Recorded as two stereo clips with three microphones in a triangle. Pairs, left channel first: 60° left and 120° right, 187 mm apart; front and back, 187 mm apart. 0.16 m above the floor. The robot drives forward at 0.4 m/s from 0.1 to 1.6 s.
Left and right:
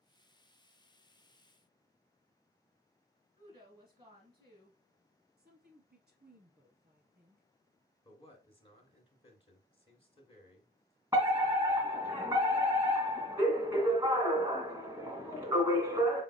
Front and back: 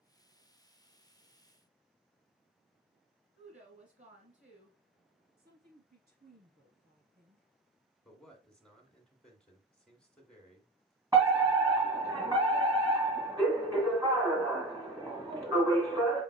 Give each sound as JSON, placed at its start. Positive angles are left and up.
{"t": 3.4, "sound": "a woman speaking", "azimuth_deg": -165, "distance_m": 1.4}
{"t": 5.4, "sound": "a woman speaking", "azimuth_deg": -150, "distance_m": 3.0}
{"t": 8.1, "sound": "a man speaking", "azimuth_deg": 80, "distance_m": 1.5}
{"t": 11.1, "sound": "a fire alarm", "azimuth_deg": -170, "distance_m": 2.0}